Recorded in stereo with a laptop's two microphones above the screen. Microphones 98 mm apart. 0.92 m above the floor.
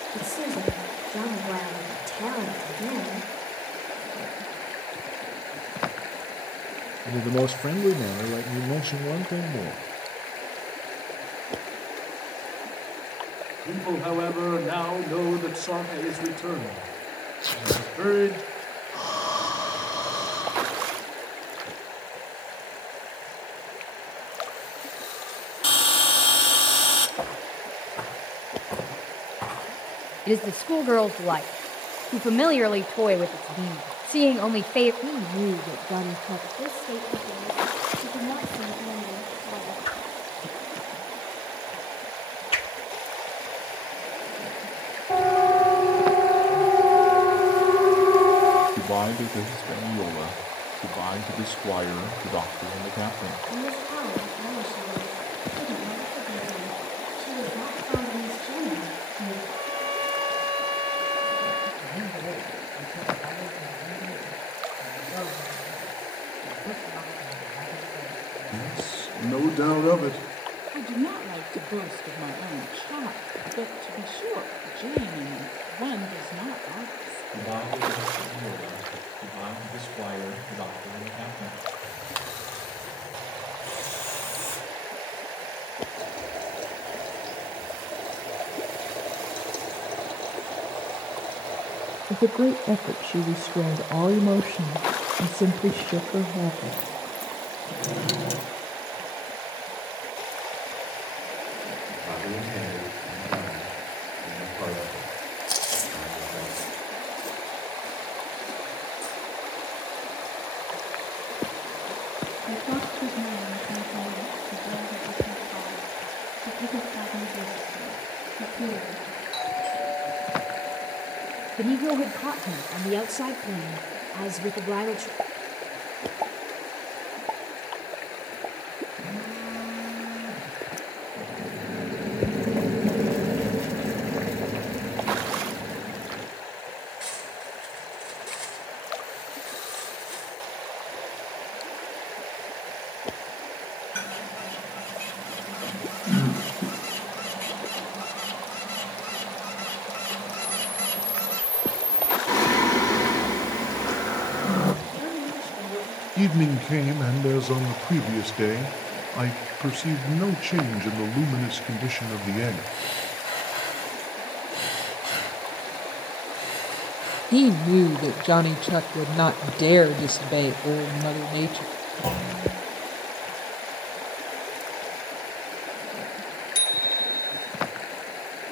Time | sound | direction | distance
0.1 | a woman speaking | 5° right (ahead or behind) | 3 m
7.0 | a man speaking | 50° left (ahead or behind) | 0.6 m
13.7 | a man speaking | 5° right (ahead or behind) | 2.5 m
17.4 | tape being pulled | 50° left (ahead or behind) | 2.5 m
18.9 | breathing | 40° left (ahead or behind) | 5.5 m
25.6 | a bell | 70° left (ahead or behind) | 1.2 m
27.2 | footsteps | 35° left (ahead or behind) | 4 m
30.3 | a woman speaking | 15° left (ahead or behind) | 0.6 m
35.0 | a woman speaking | 60° right (ahead or behind) | 0.5 m
36.6 | a woman speaking | 70° left (ahead or behind) | 2.5 m
39.9 | a whoosh | 80° left | 1.8 m
45.1 | a siren | 50° left (ahead or behind) | 3 m
48.8 | a man speaking | 50° left (ahead or behind) | 0.9 m
53.5 | a woman speaking | 10° left (ahead or behind) | 8.5 m
59.5 | a violin | 60° right (ahead or behind) | 0.8 m
61.8 | a man speaking | 50° left (ahead or behind) | 6 m
68.5 | a man speaking | 60° left (ahead or behind) | 1.8 m
70.7 | a woman speaking | 55° right (ahead or behind) | 1.0 m
77.3 | a man speaking | 5° left (ahead or behind) | 7 m
81.8 | tearing paper | 25° left (ahead or behind) | 1.6 m
86.0 | boiling | 60° left (ahead or behind) | 1.8 m
92.1 | a woman speaking | 25° right (ahead or behind) | 0.5 m
96.6 | dripping | 85° left | 3 m
101.9 | a man speaking | 5° right (ahead or behind) | 4 m
105.5 | chewing | 45° left (ahead or behind) | 2 m
112.5 | a woman speaking | 50° left (ahead or behind) | 10 m
119.3 | a doorbell | 55° left (ahead or behind) | 10 m
121.6 | a woman speaking | 5° right (ahead or behind) | 0.8 m
125.2 | a pop | 15° right (ahead or behind) | 0.9 m
129.0 | a phone buzzing | 30° left (ahead or behind) | 3.5 m
131.2 | boiling | 30° right (ahead or behind) | 1.4 m
137.0 | cutlery clinking | 10° right (ahead or behind) | 8 m
143.9 | a bird | 25° left (ahead or behind) | 1.3 m
150.4 | a camera shutter | 45° left (ahead or behind) | 4 m
152.3 | singing | 40° left (ahead or behind) | 1.7 m
154.8 | a woman speaking | 55° left (ahead or behind) | 3.5 m
156.2 | a man speaking | 5° right (ahead or behind) | 0.7 m
162.7 | breathing | 65° left (ahead or behind) | 2.5 m
167.3 | a woman speaking | 55° left (ahead or behind) | 0.6 m
172.0 | a clunk | 35° left (ahead or behind) | 4 m
176.6 | a bicycle bell | 50° left (ahead or behind) | 2.5 m